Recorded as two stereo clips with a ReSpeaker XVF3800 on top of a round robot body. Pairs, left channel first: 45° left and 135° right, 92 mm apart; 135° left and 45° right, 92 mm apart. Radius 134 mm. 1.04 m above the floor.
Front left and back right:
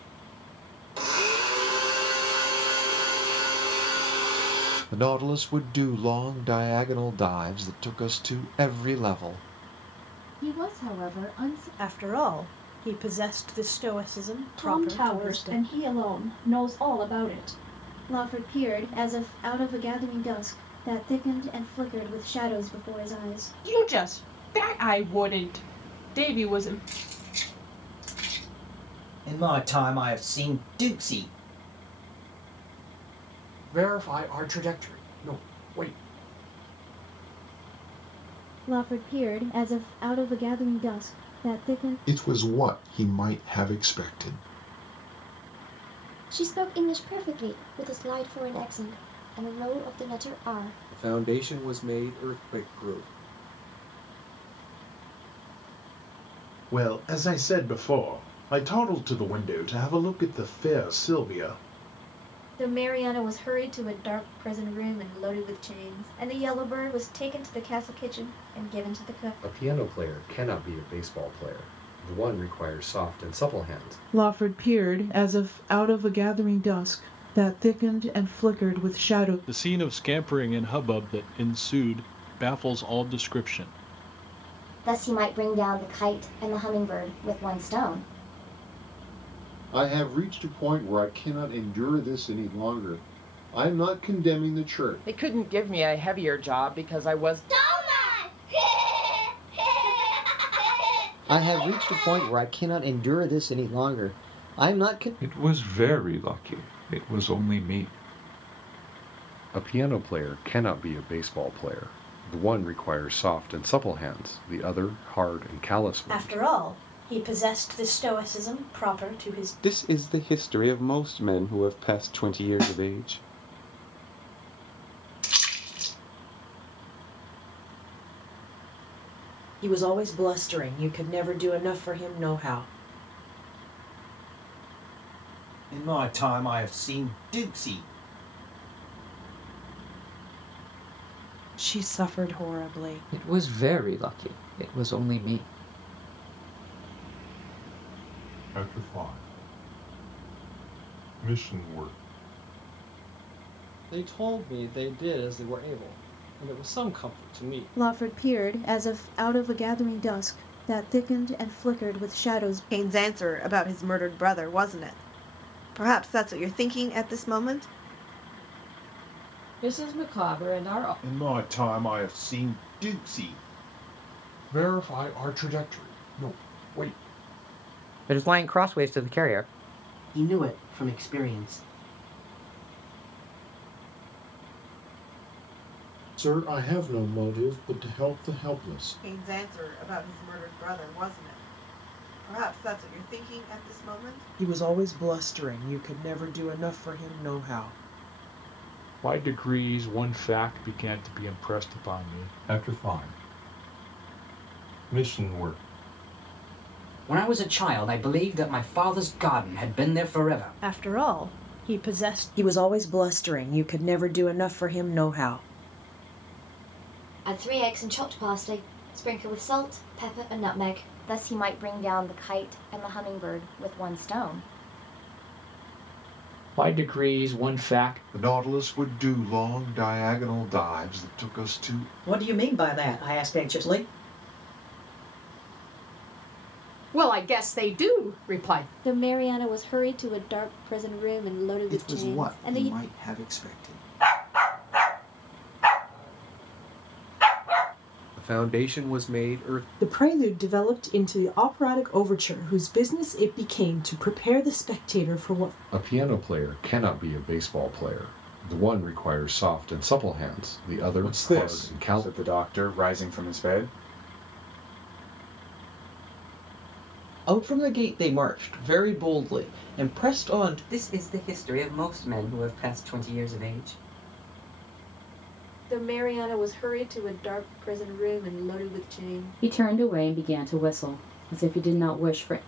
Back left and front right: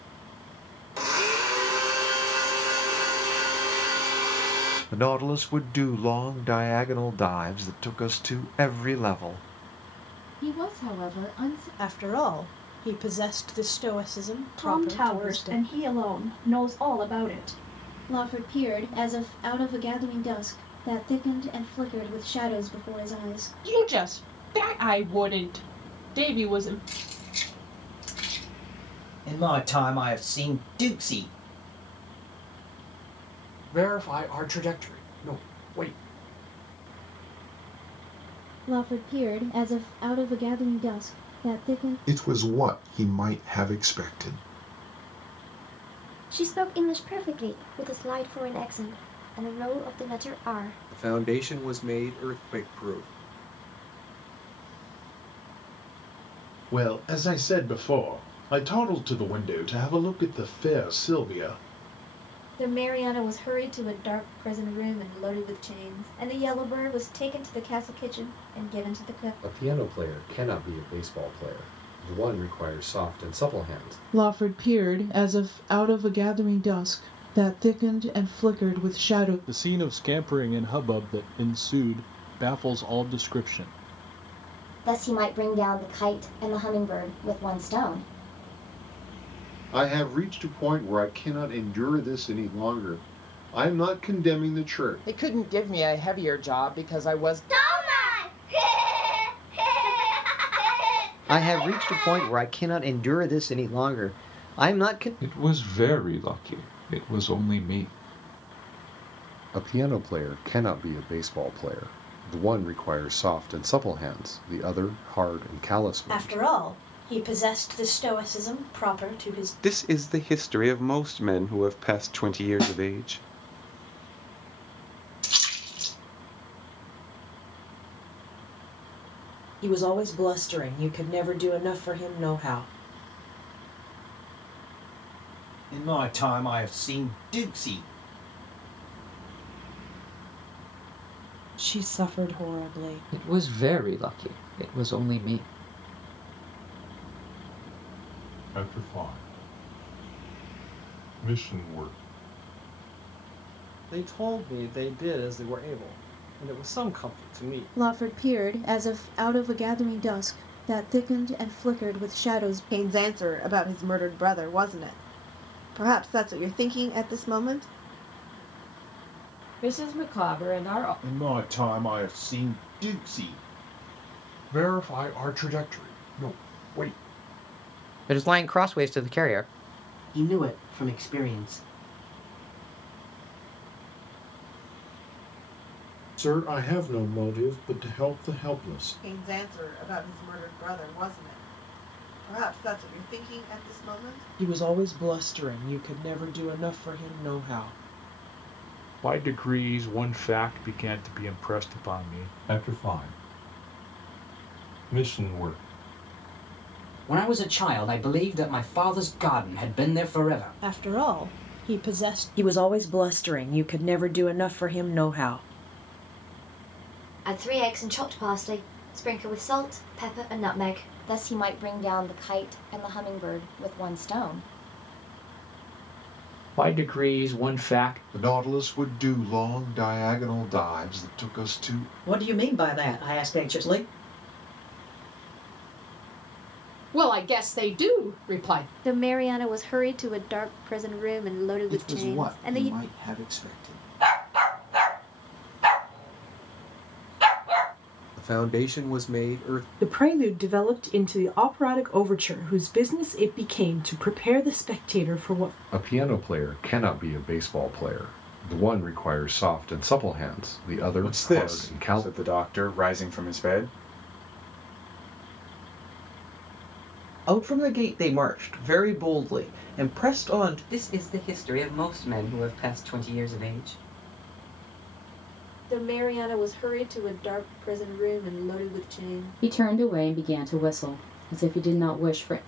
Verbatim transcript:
The Nautilus would do long diagonal dives that took us to every level. He was, however, unsuccessful. After all, he possessed the stoicism proper to Towers, and he alone knows all about it. Lawford peered as if out of a gathering dusk that thickened and flickered with shadows before his eyes. You just... that I wouldn't. Davy was... In my time I have seen dukes eat. Verify our trajectory. No, wait. Lawford peered as if out of a gathering dusk that thickened... It was what he might have expected. She spoke English perfectly, with a slight foreign accent, and a roll of the letter R. The foundation was made earthquake-proof. Well, as I said before, I toddled to the window to have a look at the fair Sylvia. The Mariana was hurried to a dark prison room and loaded with chains, and the Yellow Bird was taken to the castle kitchen and given to the cook. A piano player cannot be a baseball player. The one requires soft and supple hands. Lawford peered as if out of a gathering dusk that thickened and flickered with shadow. The scene of scampering and hubbub that ensued baffles all description. Thus he might bring down the kite and the hummingbird with one stone. I have reached a point where I cannot endure this any longer. I am not condemning the church. They couldn't give me a heavier job because I was... I have reached a point where I cannot endure this any longer. I am not con... It was very lucky. It was only me. A piano player cannot be a baseball player. The one requires soft and supple hands, the other hard and callous ones. After all, he possessed the stoicism proper to his... This is the history of most men who have passed twenty years of age. He was always blustering. You could never do enough for him nohow. In my time I have seen dukes eat. She suffered horribly. It was very lucky. It was only me. Chapter five. Mission work. They told me they did as they were able, and it was some comfort to me. Lawford peered as if out of a gathering dusk that thickened and flickered with shadows. Kane's answer about his murdered brother, wasn't it? Perhaps that's what you're thinking at this moment? Missus McClobber and our... In my time I have seen dukes eat. Verify our trajectory. No, wait. It is lying crossways to the carrier. He knew it from experience. Sir, I have no motive but to help the helpless. Kane's answer about his murdered brother, wasn't it? Perhaps that's what you're thinking at this moment? He was always blustering. You could never do enough for him nohow. By degrees, one fact began to be impressed upon me. Chapter five. Mission work. When I was a child, I believed that my father's garden had been there forever. After all, he possessed... He was always blustering. You could never do enough for him nohow. Add three eggs and chopped parsley. Sprinkle with salt, pepper, and nutmeg. Thus he might bring down the kite and the hummingbird with one stone. By degrees, one fact... The Nautilus would do long diagonal dives that took us to... What do you mean by that? I asked anxiously. Well, I guess they do, replied... The Mariana was hurried to a dark prison room and loaded with chains. It was what and he the... might have expected. The foundation was made earth... The prelude developed into the operatic overture whose business it became to prepare the spectator for what... A piano player cannot be a baseball player. The one requires soft and supple hands, the other... What's this? And cal- said the doctor, rising from his bed. Out from the gate they marched, very boldly, and pressed on... This is the history of most men who have passed twenty years of age. The Mariana was hurried to a dark prison room and loaded with chains. He turned away and began to whistle, as if he did not wish for...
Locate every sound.
1.0 s a blender: 100° right, 1.4 m
4.9 s a man speaking: 155° right, 0.6 m
10.4 s a woman speaking: 165° left, 2.5 m
11.8 s a woman speaking: 165° left, 0.9 m
14.6 s a woman speaking: 100° right, 1.5 m
18.1 s a woman speaking: 110° left, 1.1 m
23.6 s a woman speaking: 10° right, 1.0 m
26.9 s keys jangling: 160° left, 2.5 m
29.3 s a man speaking: straight behind, 1.8 m
33.7 s a man speaking: straight behind, 1.6 m
38.7 s a woman speaking: 70° right, 0.7 m
42.1 s a man speaking: 10° left, 0.7 m
46.3 s a woman speaking: 120° right, 0.8 m
50.9 s a man speaking: 130° right, 1.1 m
56.7 s a man speaking: 105° left, 0.9 m
62.6 s a woman speaking: 140° left, 1.9 m
69.4 s a man speaking: 30° right, 1.2 m
74.1 s a woman speaking: 75° right, 0.8 m
79.5 s a man speaking: 40° right, 0.5 m
84.8 s a woman speaking: 120° left, 1.5 m
89.7 s a man speaking: 140° right, 1.6 m
95.1 s a woman speaking: 155° left, 0.8 m
97.5 s laughter: 120° right, 1.0 m
101.3 s a man speaking: 145° right, 0.6 m
105.2 s a man speaking: 165° left, 0.9 m
109.5 s a man speaking: 20° right, 0.6 m
116.1 s a woman speaking: 160° left, 2 m
119.6 s a man speaking: 45° left, 0.6 m
122.6 s a snare drum: 155° left, 2.5 m
125.2 s a splash: 60° right, 1.3 m
129.6 s a woman speaking: 155° left, 2 m
135.7 s a man speaking: 160° left, 2.5 m
141.6 s a woman speaking: 50° right, 0.7 m
143.1 s a man speaking: 85° right, 0.6 m
148.5 s a man speaking: 165° left, 2 m
153.9 s a man speaking: 105° right, 0.8 m
157.8 s a woman speaking: 5° right, 0.6 m
162.7 s a woman speaking: 40° right, 0.6 m
169.6 s a woman speaking: 165° right, 1.2 m
171.0 s a man speaking: 55° right, 0.8 m
174.5 s a man speaking: 90° left, 1.2 m
178.1 s a man speaking: 125° right, 0.5 m
180.1 s a man speaking: 155° left, 2 m
186.2 s a man speaking: 165° right, 1.5 m
189.0 s a woman speaking: 165° left, 2 m
194.4 s a woman speaking: 80° right, 0.7 m
199.0 s a man speaking: 80° left, 0.8 m
202.5 s a man speaking: 140° left, 1.8 m
207.1 s a man speaking: 150° left, 2 m
210.6 s a woman speaking: 60° right, 0.6 m
212.4 s a woman speaking: 80° left, 0.7 m
217.2 s a woman speaking: 120° right, 1.7 m
221.1 s a woman speaking: 120° left, 0.9 m
226.6 s a man speaking: 175° right, 1.2 m
228.1 s a man speaking: 160° left, 1.9 m
232.1 s a man speaking: 100° left, 1.9 m
236.9 s a woman speaking: 75° right, 1.2 m
238.8 s a woman speaking: 35° left, 0.6 m
241.7 s a man speaking: 5° right, 1.0 m
244.0 s a dog barking: 25° right, 1.6 m
248.2 s a man speaking: 155° left, 0.9 m
249.8 s a woman speaking: 25° left, 0.8 m
255.7 s a man speaking: 155° right, 1.0 m
261.0 s a man speaking: 140° right, 1.3 m
267.3 s a woman speaking: 105° right, 1.1 m
270.7 s a man speaking: 165° left, 2.5 m
275.7 s a woman speaking: 120° left, 1.8 m
279.4 s a woman speaking: 105° left, 0.9 m